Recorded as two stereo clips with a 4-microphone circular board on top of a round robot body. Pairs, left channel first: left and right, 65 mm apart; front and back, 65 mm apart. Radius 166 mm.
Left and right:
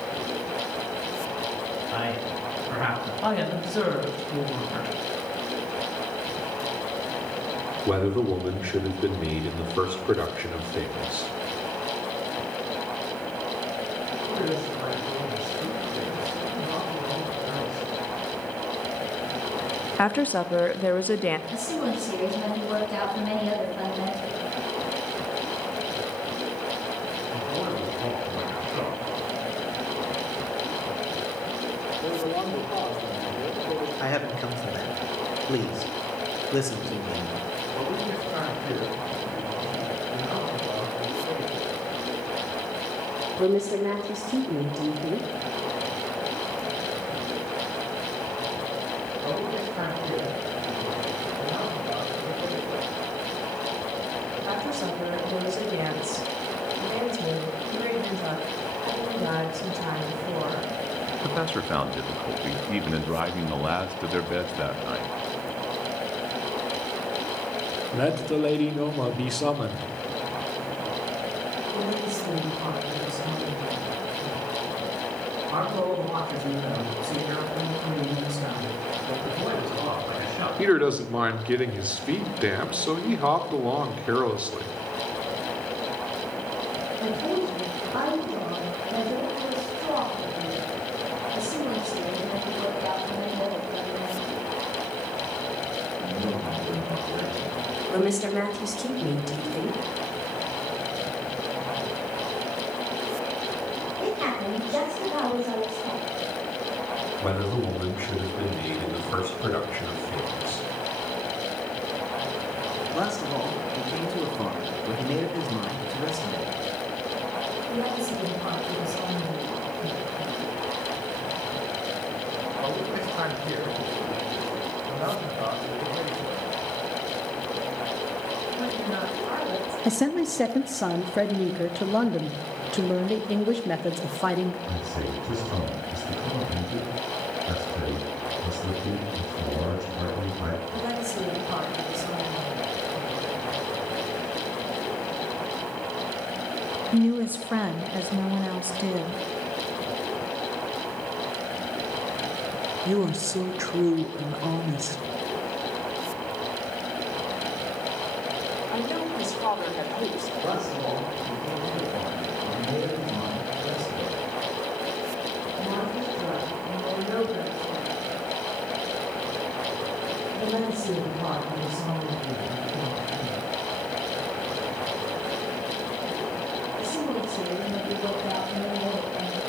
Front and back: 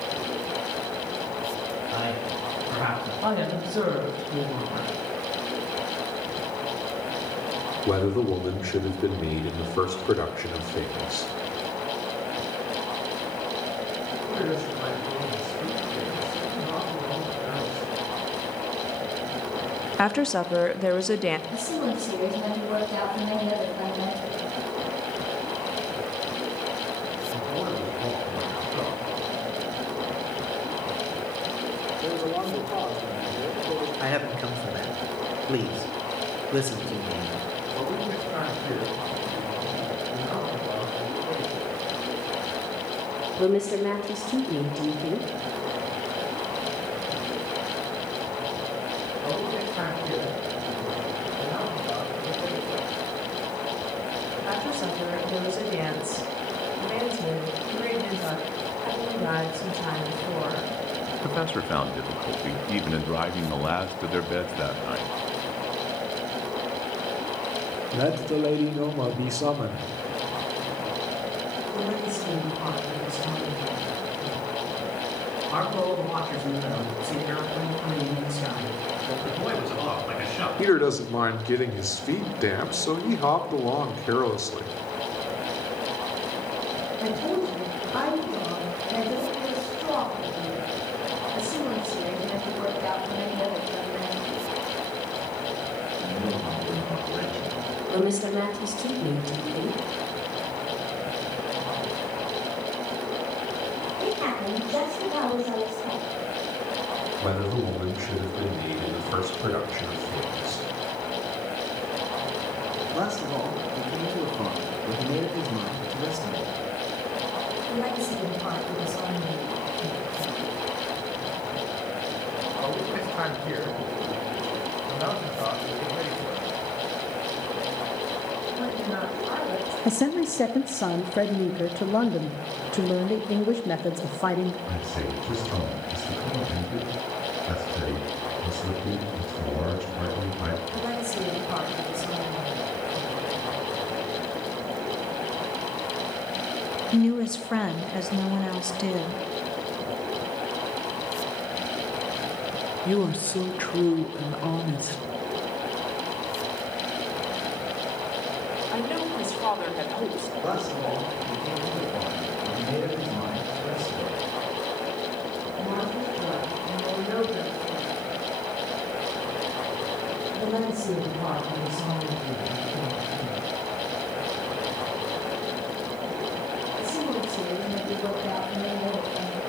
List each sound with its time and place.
1.9 s a man speaking: 155° right, 8.5 m
3.2 s a woman speaking: 175° left, 3.5 m
7.9 s a man speaking: 35° right, 1.5 m
14.3 s a man speaking: 75° right, 4 m
20.0 s a woman speaking: 70° left, 0.8 m
21.5 s a woman speaking: 175° right, 8.5 m
27.3 s a man speaking: 145° right, 6 m
32.0 s a man speaking: 85° left, 2 m
34.0 s a man speaking: 125° left, 2.5 m
37.7 s a man speaking: 140° right, 7.5 m
43.4 s a woman speaking: 85° right, 1.6 m
49.2 s a man speaking: 115° right, 3.5 m
54.5 s a woman speaking: 120° right, 3.5 m
61.2 s a man speaking: 40° right, 0.9 m
67.9 s a man speaking: 175° left, 1.6 m
71.7 s a woman speaking: 105° right, 5.5 m
75.5 s a man speaking: 100° right, 5.5 m
79.2 s a man speaking: 85° right, 5.5 m
80.6 s a man speaking: 25° right, 1.5 m
87.0 s a woman speaking: 105° right, 5 m
91.3 s a woman speaking: 105° right, 7 m
96.0 s a man speaking: 105° right, 6.5 m
97.9 s a woman speaking: straight behind, 3 m
104.0 s a woman speaking: 150° right, 3.5 m
107.2 s a man speaking: 145° left, 4 m
112.9 s a man speaking: 175° left, 1.9 m
117.7 s a woman speaking: 80° right, 4.5 m
122.6 s a man speaking: 115° right, 3.5 m
128.5 s a woman speaking: 135° right, 7 m
129.8 s a woman speaking: straight ahead, 0.9 m
134.7 s a man speaking: 85° right, 5.5 m
140.7 s a woman speaking: 130° right, 3.5 m
146.9 s a woman speaking: 65° right, 1.2 m
152.8 s a woman speaking: 65° right, 1.1 m
158.7 s a woman speaking: 60° left, 1.7 m
160.4 s a man speaking: 95° right, 4 m
165.6 s a woman speaking: 130° right, 5 m
170.3 s a woman speaking: 135° right, 3.5 m
176.7 s a woman speaking: 130° right, 8 m